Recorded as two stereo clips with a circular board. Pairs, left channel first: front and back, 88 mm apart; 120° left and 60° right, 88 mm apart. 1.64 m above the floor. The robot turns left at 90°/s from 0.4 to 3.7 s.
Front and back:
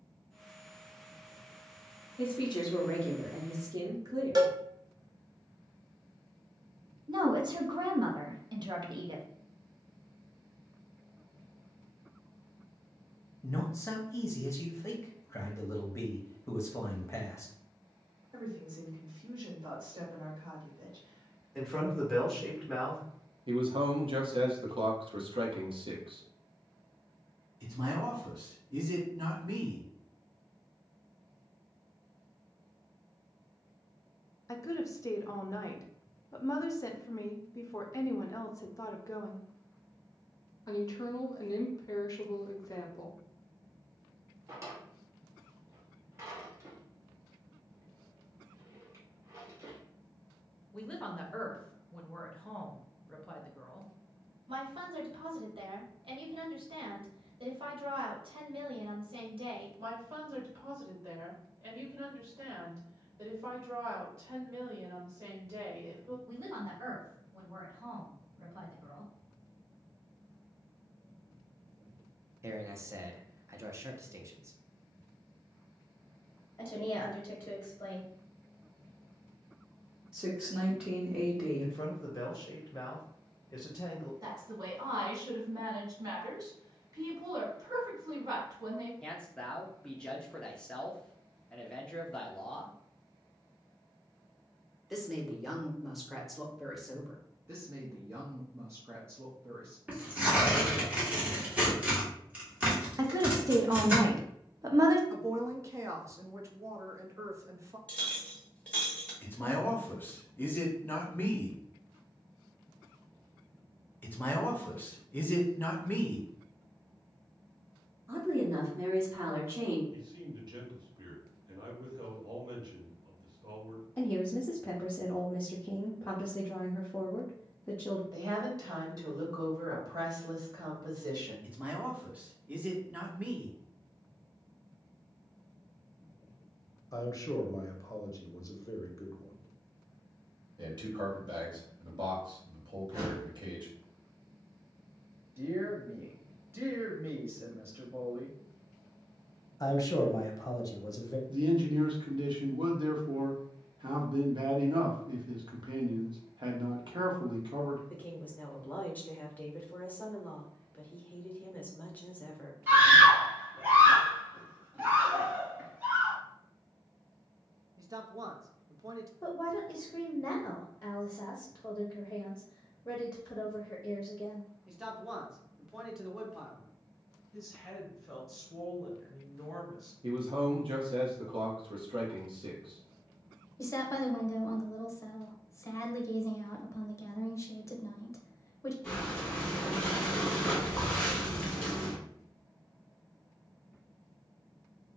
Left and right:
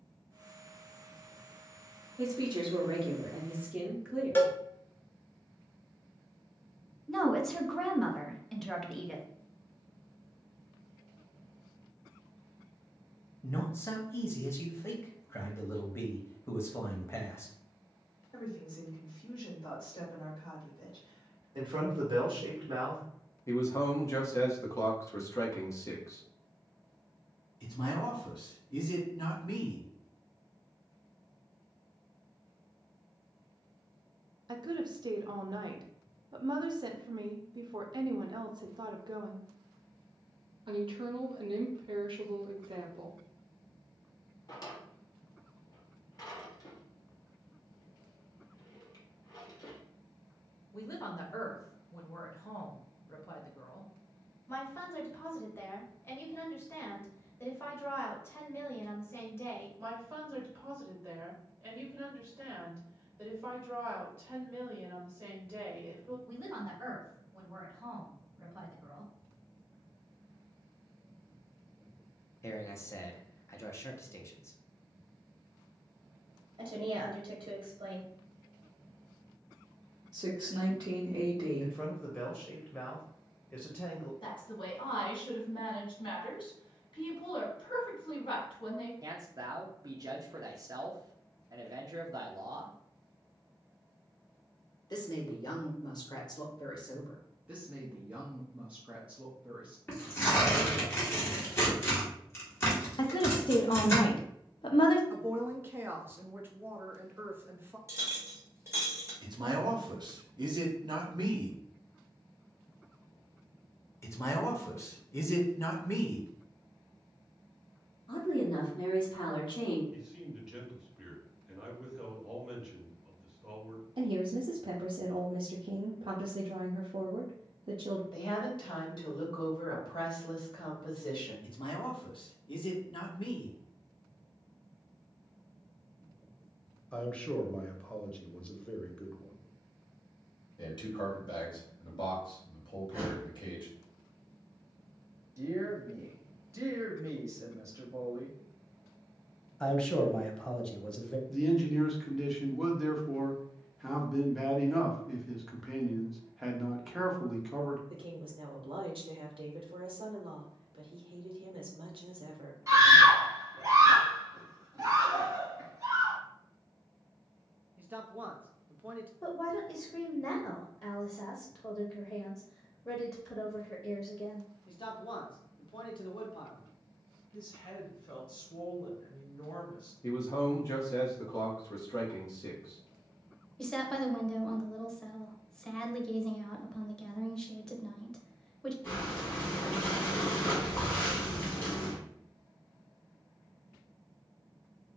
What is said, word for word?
His features were regular and his skin clear. No, it's her grandmother, interrupted Edith. Not so easy as you think, cried the little bee who was flying past. Everything's in confusion, thought Stepan Arkadyevitch. In front of the bell-shaped mouth? He was home just as the clocks were striking six. It's my office. Is it not me? I could have stayed all night, but Mother sent for me before anyone else had thought of going. An eternal and imperishable example. We live on the earth when we're at home, replied the girl. My funds are deposited there, and you can understand that if I draw out ten million on the same day... My funds are deposited there, and you can understand that if I draw out ten million on the same day, it will... We live on the earth when we're at home, replied the girl. Hearing us said, I draw sharp distinctions. Antonia undertook to explain. six nineteen A D. In front of the bell-shaped mouth is a tangle. That's the way I should have managed matters. People are perfectly right when they... Canst thou be judge for thyself, an avenger of thy law? This made the young muskrats look very sober. This made the young muskrats look very sober. I could have stayed all night, but Mother... A boiling chaos in which water and earth and fire... It's my office. Is it not me? It's my office. Is it not me? Oddly enough, Mary's pallor changed. He seemed a gentle spirit, and I withheld all mention of the stalwart... And here's Missus Pepper, said old Mister King, pompously drawing her forward. The children... They haven't time to look over a priceless composition. It's my office. Is it not me? I am sure my apology was a very good one. They had two carpet bags, and a box, and a pole carrot, and a cage. Dear me, dear me, said Mister Bowley. I am sure my apology was a very... The engineer's condition would therefore have been bad enough if his companions had not carefully covered... The king was now obliged to have David for a son-in-law, but he hated him as much as ever. He stopped once and pointed to... But why don't you scream now? Alice asked, holding her hands, ready to put over her ears again. He stopped once and pointed to the woodpile. His head felt swollen and enormous. He was home just as the clocks were striking six. He sat by the window on the little cell, sadly gazing out upon the gathering shades of night, which...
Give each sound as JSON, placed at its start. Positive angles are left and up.
{"t": 2.2, "sound": "a woman speaking", "azimuth_deg": 0, "distance_m": 0.9}
{"t": 4.3, "sound": "a cowbell", "azimuth_deg": 175, "distance_m": 0.6}
{"t": 7.1, "sound": "a woman speaking", "azimuth_deg": -155, "distance_m": 0.7}
{"t": 13.4, "sound": "a man speaking", "azimuth_deg": 60, "distance_m": 0.7}
{"t": 18.3, "sound": "a woman speaking", "azimuth_deg": 140, "distance_m": 1.3}
{"t": 21.6, "sound": "a man speaking", "azimuth_deg": -90, "distance_m": 0.8}
{"t": 23.5, "sound": "a man speaking", "azimuth_deg": 175, "distance_m": 0.7}
{"t": 27.6, "sound": "a man speaking", "azimuth_deg": 135, "distance_m": 1.4}
{"t": 34.5, "sound": "a woman speaking", "azimuth_deg": -45, "distance_m": 0.5}
{"t": 40.7, "sound": "a woman speaking", "azimuth_deg": -45, "distance_m": 0.5}
{"t": 44.5, "sound": "a drawer", "azimuth_deg": 135, "distance_m": 1.0}
{"t": 50.7, "sound": "a woman speaking", "azimuth_deg": 75, "distance_m": 0.7}
{"t": 54.5, "sound": "a woman speaking", "azimuth_deg": 180, "distance_m": 1.0}
{"t": 59.8, "sound": "a woman speaking", "azimuth_deg": -130, "distance_m": 1.2}
{"t": 66.3, "sound": "a woman speaking", "azimuth_deg": -135, "distance_m": 1.3}
{"t": 72.4, "sound": "a man speaking", "azimuth_deg": 150, "distance_m": 0.5}
{"t": 76.6, "sound": "a woman speaking", "azimuth_deg": -60, "distance_m": 0.9}
{"t": 80.1, "sound": "a woman speaking", "azimuth_deg": -105, "distance_m": 0.8}
{"t": 81.6, "sound": "a man speaking", "azimuth_deg": 50, "distance_m": 0.6}
{"t": 84.2, "sound": "a woman speaking", "azimuth_deg": 140, "distance_m": 1.5}
{"t": 89.0, "sound": "a man speaking", "azimuth_deg": -75, "distance_m": 0.5}
{"t": 94.9, "sound": "a woman speaking", "azimuth_deg": 90, "distance_m": 1.0}
{"t": 97.5, "sound": "a woman speaking", "azimuth_deg": -130, "distance_m": 0.7}
{"t": 99.9, "sound": "tearing paper", "azimuth_deg": 130, "distance_m": 1.3}
{"t": 103.0, "sound": "a woman speaking", "azimuth_deg": 135, "distance_m": 0.7}
{"t": 105.1, "sound": "a woman speaking", "azimuth_deg": -125, "distance_m": 0.7}
{"t": 107.9, "sound": "a clink", "azimuth_deg": -60, "distance_m": 1.0}
{"t": 109.2, "sound": "a man speaking", "azimuth_deg": -60, "distance_m": 0.8}
{"t": 114.0, "sound": "a man speaking", "azimuth_deg": 65, "distance_m": 0.6}
{"t": 118.1, "sound": "a woman speaking", "azimuth_deg": 125, "distance_m": 1.0}
{"t": 119.9, "sound": "a man speaking", "azimuth_deg": -145, "distance_m": 1.1}
{"t": 124.0, "sound": "a woman speaking", "azimuth_deg": -65, "distance_m": 0.5}
{"t": 128.1, "sound": "a woman speaking", "azimuth_deg": 140, "distance_m": 1.5}
{"t": 131.4, "sound": "a man speaking", "azimuth_deg": 110, "distance_m": 0.8}
{"t": 136.9, "sound": "a man speaking", "azimuth_deg": 45, "distance_m": 0.6}
{"t": 140.6, "sound": "a man speaking", "azimuth_deg": 145, "distance_m": 1.3}
{"t": 142.9, "sound": "a whoosh", "azimuth_deg": -130, "distance_m": 1.4}
{"t": 145.4, "sound": "a woman speaking", "azimuth_deg": -115, "distance_m": 1.1}
{"t": 149.6, "sound": "a man speaking", "azimuth_deg": 40, "distance_m": 0.6}
{"t": 151.3, "sound": "a man speaking", "azimuth_deg": -150, "distance_m": 0.8}
{"t": 157.9, "sound": "a woman speaking", "azimuth_deg": -70, "distance_m": 0.8}
{"t": 162.7, "sound": "a scream", "azimuth_deg": -115, "distance_m": 1.2}
{"t": 167.8, "sound": "a man speaking", "azimuth_deg": -130, "distance_m": 0.5}
{"t": 169.2, "sound": "a woman speaking", "azimuth_deg": 60, "distance_m": 0.6}
{"t": 174.7, "sound": "a man speaking", "azimuth_deg": 95, "distance_m": 0.8}
{"t": 177.3, "sound": "a woman speaking", "azimuth_deg": 90, "distance_m": 1.2}
{"t": 180.0, "sound": "a man speaking", "azimuth_deg": 170, "distance_m": 0.6}
{"t": 183.6, "sound": "a woman speaking", "azimuth_deg": 40, "distance_m": 0.6}
{"t": 188.8, "sound": "breathing", "azimuth_deg": 70, "distance_m": 1.4}